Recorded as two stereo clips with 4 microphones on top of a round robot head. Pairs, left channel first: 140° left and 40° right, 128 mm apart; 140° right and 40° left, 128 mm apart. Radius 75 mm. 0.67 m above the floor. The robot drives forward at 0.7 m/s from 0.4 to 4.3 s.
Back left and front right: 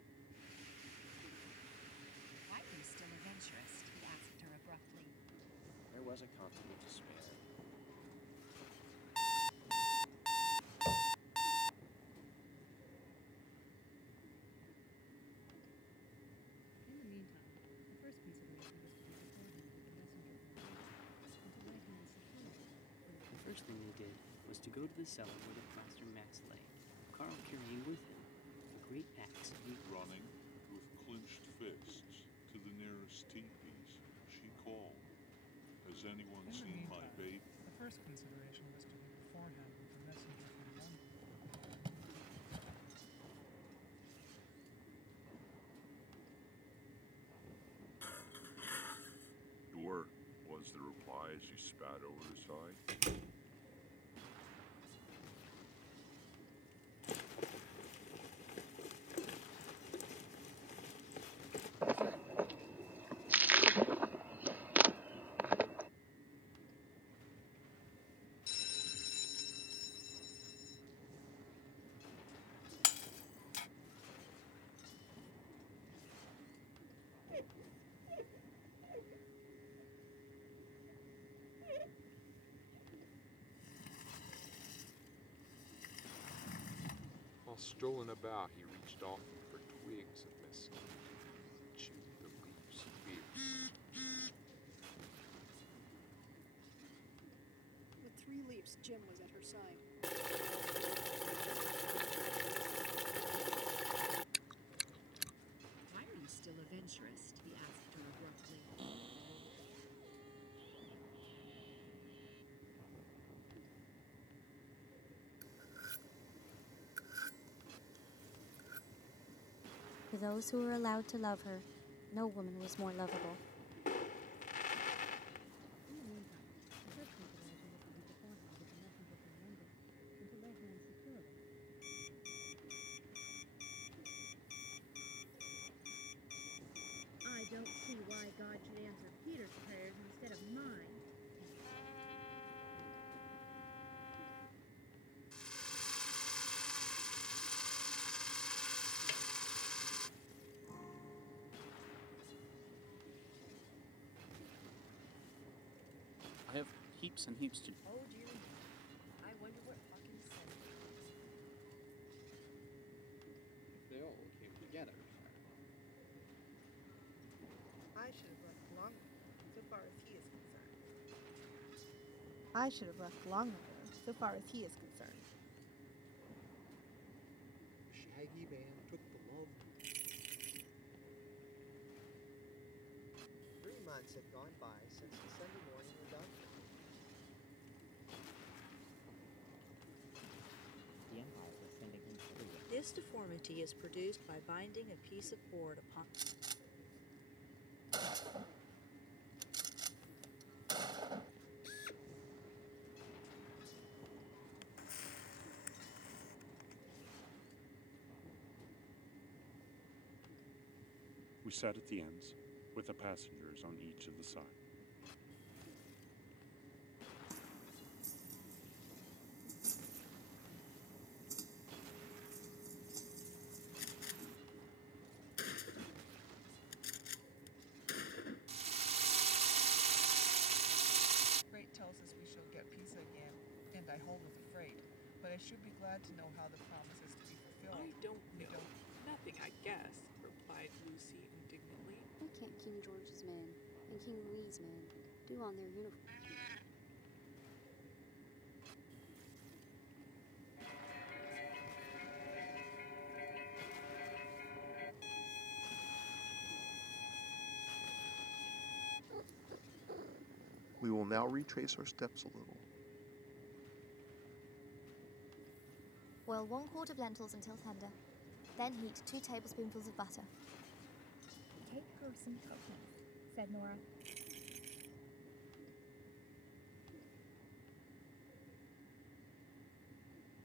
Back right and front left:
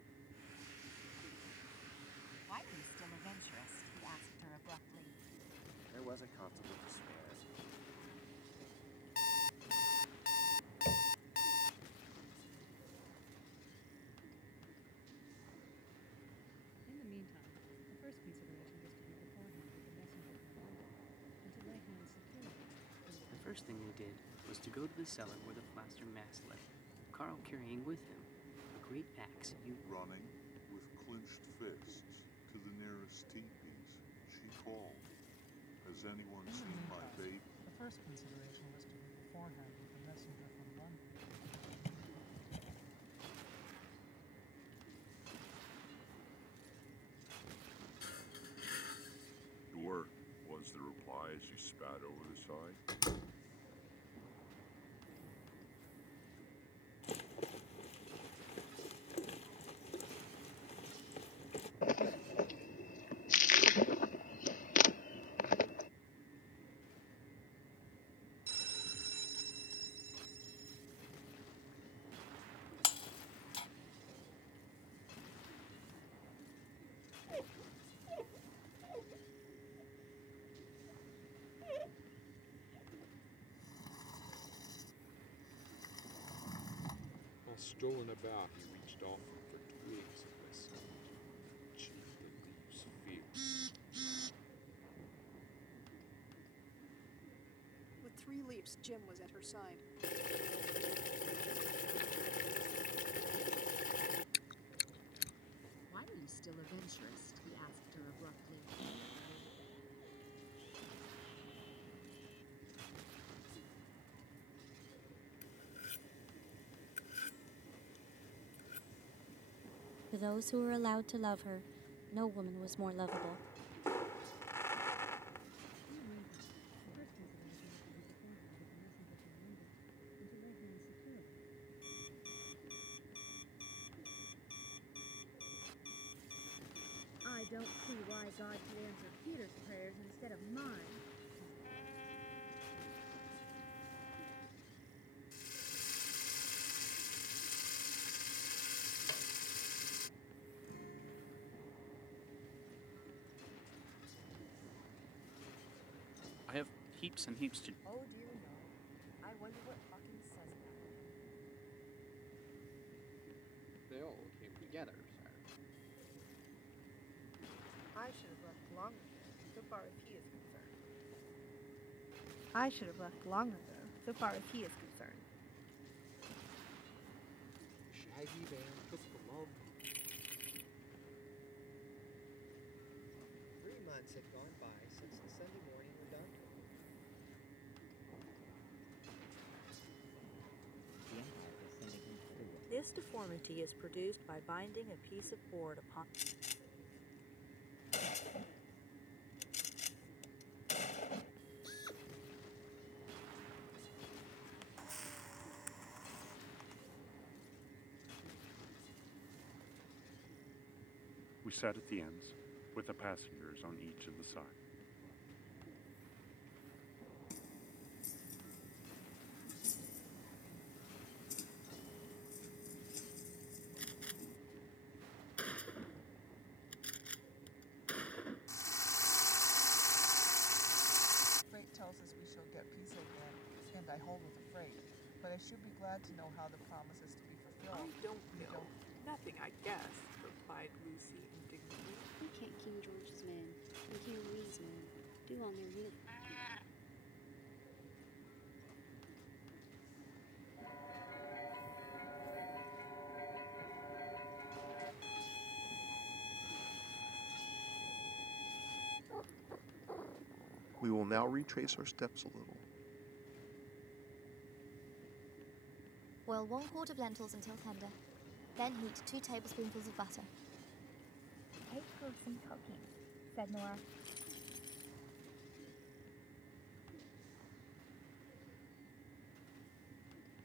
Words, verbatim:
Why are you still adventurous? He asked her abruptly. There was a constable to spare. In the meantime, the first consideration was to be beforehand with the messenger from the and to let him in security. The first thing we did was to go to the cellar where the plaster mask lay, Carl carrying with him a great axe. Running with clenched fists to the nearest teepees, she called, "Has anyone in seen meantime, my baby?" The first consideration was to be beforehand with the messenger from London. Door, was the reply as she spat over the side. While strolling about, he reached off for twigs of mesquite, chewed the roots fierce. With three leaps, Jim was at her side. Why are you still adventurous? He asked her abruptly. For those who were allowed to love her, no woman was more lovable. I don't see why God should answer Peter's prayers instead of mine. I have heaps and heaps to... Oh, dear no. I wonder what fucking says. They all came together. I should have left long ago, so far as he is concerned. I should have left long ago, so far as he is concerned. Shaggy Bear took the log. Three months had gone by since the Sunday morning reduction. The Empire is sending him through. This deformity is produced by binding a piece of board upon... We sat at the ends, with the passengers on each of the sides. Freight tells us we shall get peace again, and I hold with the freight. But I should be glad to know how the promise is to be fulfilled. I don't know. Don't. Nothing, I guess, replied Lucy indignantly. Why can't King George's men and Hugh Lee's men do on their uniforms? We will now retrace our steps a little. Boil one quart of lentils until tender. Then heat two tablespoonfuls of butter. Take for some coconuts, said Nora.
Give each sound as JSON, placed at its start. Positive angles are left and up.
{"t": 2.5, "sound": "a woman speaking", "azimuth_deg": -55}
{"t": 5.9, "sound": "a man speaking", "azimuth_deg": 155}
{"t": 9.2, "sound": "an alarm clock", "azimuth_deg": -135}
{"t": 10.8, "sound": "knocking", "azimuth_deg": -110}
{"t": 16.9, "sound": "a woman speaking", "azimuth_deg": 135}
{"t": 23.3, "sound": "a man speaking", "azimuth_deg": 140}
{"t": 29.9, "sound": "a man speaking", "azimuth_deg": 165}
{"t": 36.5, "sound": "a woman speaking", "azimuth_deg": 160}
{"t": 41.1, "sound": "a cupboard door", "azimuth_deg": -95}
{"t": 48.0, "sound": "dishes clattering", "azimuth_deg": -145}
{"t": 49.7, "sound": "a man speaking", "azimuth_deg": -95}
{"t": 52.9, "sound": "a door slam", "azimuth_deg": -75}
{"t": 57.0, "sound": "a rattle", "azimuth_deg": 175}
{"t": 61.8, "sound": "a splash", "azimuth_deg": -120}
{"t": 68.5, "sound": "a bell", "azimuth_deg": 115}
{"t": 72.8, "sound": "breaking glass", "azimuth_deg": 170}
{"t": 77.3, "sound": "a squeak", "azimuth_deg": -50}
{"t": 83.4, "sound": "a sliding door", "azimuth_deg": 160}
{"t": 87.5, "sound": "a man speaking", "azimuth_deg": -140}
{"t": 93.3, "sound": "a phone buzzing", "azimuth_deg": 70}
{"t": 98.0, "sound": "a woman speaking", "azimuth_deg": -50}
{"t": 100.0, "sound": "boiling", "azimuth_deg": -130}
{"t": 104.3, "sound": "chewing", "azimuth_deg": -130}
{"t": 105.9, "sound": "a woman speaking", "azimuth_deg": -75}
{"t": 108.8, "sound": "a cupboard door", "azimuth_deg": -95}
{"t": 115.4, "sound": "cutlery clinking", "azimuth_deg": -105}
{"t": 120.1, "sound": "a woman speaking", "azimuth_deg": 80}
{"t": 123.1, "sound": "a pop", "azimuth_deg": 150}
{"t": 125.9, "sound": "a woman speaking", "azimuth_deg": -140}
{"t": 131.8, "sound": "an alarm clock", "azimuth_deg": 165}
{"t": 137.2, "sound": "a woman speaking", "azimuth_deg": -65}
{"t": 141.6, "sound": "a trumpet", "azimuth_deg": -175}
{"t": 145.3, "sound": "a drill", "azimuth_deg": -140}
{"t": 149.1, "sound": "a snare drum", "azimuth_deg": 160}
{"t": 150.6, "sound": "a guitar", "azimuth_deg": -155}
{"t": 156.5, "sound": "a man speaking", "azimuth_deg": -40}
{"t": 157.8, "sound": "a woman speaking", "azimuth_deg": 150}
{"t": 163.9, "sound": "a man speaking", "azimuth_deg": 125}
{"t": 167.9, "sound": "a woman speaking", "azimuth_deg": 140}
{"t": 172.5, "sound": "a woman speaking", "azimuth_deg": -65}
{"t": 177.9, "sound": "a man speaking", "azimuth_deg": -40}
{"t": 179.8, "sound": "keys jangling", "azimuth_deg": -60}
{"t": 183.6, "sound": "a man speaking", "azimuth_deg": -165}
{"t": 191.1, "sound": "a man speaking", "azimuth_deg": -175}
{"t": 192.7, "sound": "a woman speaking", "azimuth_deg": 150}
{"t": 196.1, "sound": "a gunshot", "azimuth_deg": -100}
{"t": 201.6, "sound": "a drill", "azimuth_deg": 160}
{"t": 204.6, "sound": "a camera shutter", "azimuth_deg": 135}
{"t": 211.4, "sound": "a man speaking", "azimuth_deg": -65}
{"t": 217.3, "sound": "keys jangling", "azimuth_deg": -110}
{"t": 223.8, "sound": "a gunshot", "azimuth_deg": 140}
{"t": 228.5, "sound": "a drill", "azimuth_deg": -75}
{"t": 231.5, "sound": "a woman speaking", "azimuth_deg": 155}
{"t": 237.7, "sound": "a woman speaking", "azimuth_deg": 150}
{"t": 242.2, "sound": "a woman speaking", "azimuth_deg": -160}
{"t": 246.1, "sound": "a cat meowing", "azimuth_deg": -60}
{"t": 250.6, "sound": "a bell", "azimuth_deg": 155}
{"t": 255.0, "sound": "a violin", "azimuth_deg": 170}
{"t": 259.1, "sound": "a cat meowing", "azimuth_deg": -60}
{"t": 260.8, "sound": "a man speaking", "azimuth_deg": -5}
{"t": 266.3, "sound": "a woman speaking", "azimuth_deg": 90}
{"t": 271.7, "sound": "a woman speaking", "azimuth_deg": -60}
{"t": 274.0, "sound": "keys jangling", "azimuth_deg": -80}